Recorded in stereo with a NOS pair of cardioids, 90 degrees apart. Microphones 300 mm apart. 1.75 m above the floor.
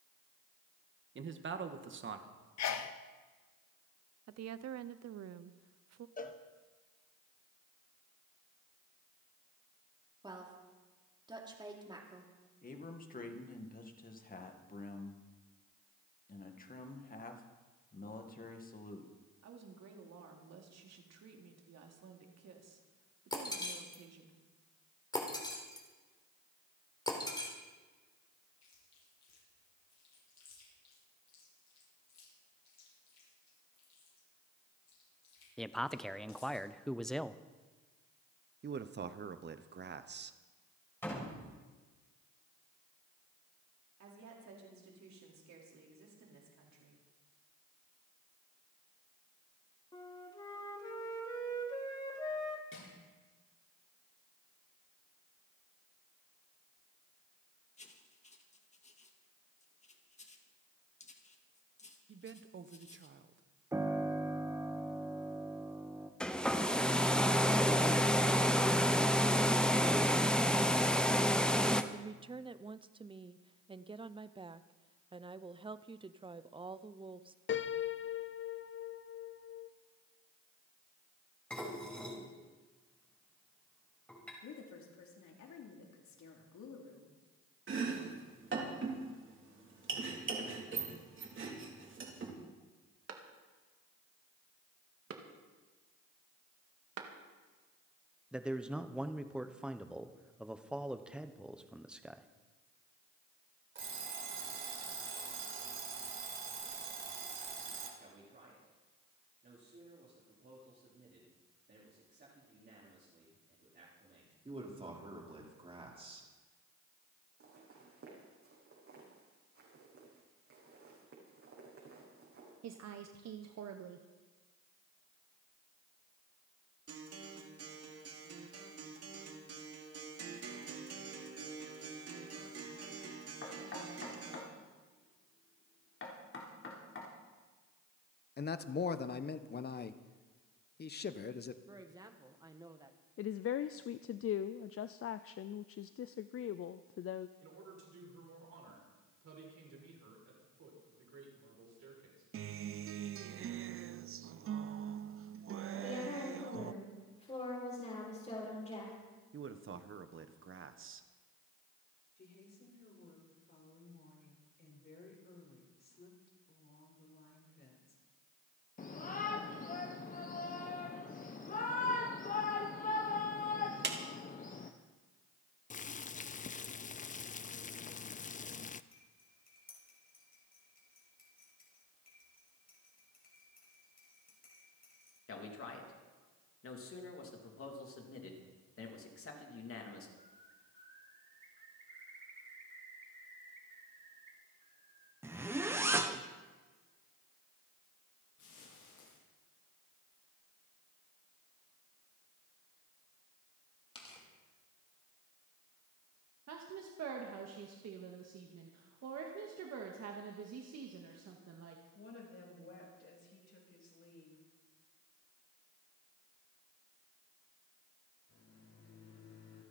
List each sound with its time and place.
1.1 s a man speaking: 40° right, 1.6 m
2.6 s a sneeze: 60° left, 0.9 m
4.3 s a woman speaking: 60° right, 0.9 m
6.2 s a cowbell: 25° left, 1.4 m
10.2 s a woman speaking: 15° right, 3 m
12.6 s a man speaking: 30° left, 2 m
19.4 s a woman speaking: 60° right, 3 m
23.3 s breaking glass: 15° left, 3.5 m
28.6 s chewing: 60° left, 9 m
35.6 s a man speaking: straight ahead, 0.7 m
38.6 s a man speaking: 35° right, 1.0 m
41.0 s a door slam: 10° left, 6 m
44.0 s a woman speaking: 60° right, 4.5 m
49.9 s a flute: 15° left, 2.5 m
52.7 s crushing: 45° left, 10 m
57.8 s writing: 25° left, 1.9 m
62.1 s a woman speaking: 40° right, 1.2 m
63.7 s a piano: 10° right, 1.5 m
66.2 s a hair dryer: 5° left, 0.9 m
71.9 s a woman speaking: 15° right, 0.8 m
77.5 s a piano: 40° left, 0.7 m
81.5 s dishes clattering: 5° left, 5.5 m
84.4 s a woman speaking: 70° left, 3.5 m
87.7 s chopping: 40° right, 3.5 m
93.1 s a clap: 55° right, 2 m
98.3 s a man speaking: 5° right, 1.2 m
103.8 s an alarm clock: 40° right, 3.5 m
108.0 s a man speaking: 35° right, 4.5 m
114.5 s a man speaking: 20° right, 4.5 m
117.4 s footsteps: 50° right, 7 m
122.6 s a woman speaking: 60° right, 1.1 m
126.9 s a guitar: 55° right, 2.5 m
133.4 s knocking: 40° left, 4 m
138.4 s a man speaking: 35° left, 1.0 m
141.7 s a man speaking: 10° right, 1.7 m
143.2 s a woman speaking: 50° left, 0.6 m
147.4 s a man speaking: 60° right, 7 m
152.3 s a guitar: 45° right, 0.6 m
155.7 s a woman speaking: 20° left, 6 m
159.3 s a man speaking: 45° right, 1.4 m
162.2 s a woman speaking: 35° left, 5 m
168.8 s a shout: 30° left, 1.0 m
173.8 s a clap: 35° right, 2.5 m
175.7 s boiling: 25° left, 0.5 m
178.9 s cutlery clinking: 30° left, 5.5 m
185.3 s a man speaking: 45° left, 3.5 m
190.2 s a bird: 25° right, 3 m
195.2 s a zipper: 10° right, 1.3 m
198.4 s footsteps: 70° left, 9 m
203.9 s tearing paper: 20° left, 3.5 m
206.5 s a woman speaking: 65° right, 1.8 m
211.9 s a woman speaking: 45° left, 9 m
218.3 s a microwave: 65° left, 6.5 m